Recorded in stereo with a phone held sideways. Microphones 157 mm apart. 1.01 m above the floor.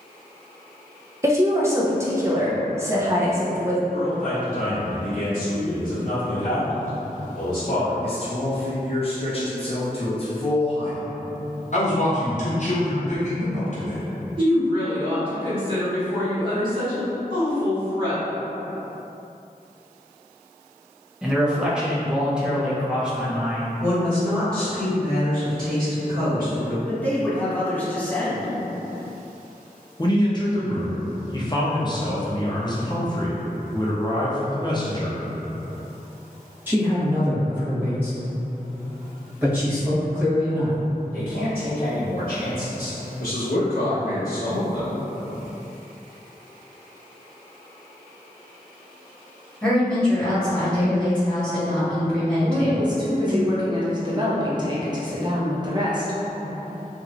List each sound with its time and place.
1.2 s a woman speaking: 20° right (ahead or behind), 0.6 m
3.9 s a man speaking: 45° left (ahead or behind), 0.9 m
8.0 s a man speaking: 35° left (ahead or behind), 0.6 m
11.7 s a man speaking: 50° left (ahead or behind), 1.0 m
14.4 s a woman speaking: 35° right (ahead or behind), 1.6 m
21.2 s a man speaking: 5° right (ahead or behind), 0.7 m
23.8 s a woman speaking: 25° right (ahead or behind), 1.7 m
26.9 s a man speaking: 10° left (ahead or behind), 0.9 m
30.0 s a man speaking: 25° left (ahead or behind), 0.7 m
36.7 s a man speaking: 15° right (ahead or behind), 1.3 m
41.1 s a man speaking: 60° left (ahead or behind), 1.3 m
43.2 s a man speaking: 65° left (ahead or behind), 0.8 m
49.6 s a woman speaking: 5° left (ahead or behind), 1.8 m
52.4 s a woman speaking: 30° right (ahead or behind), 0.8 m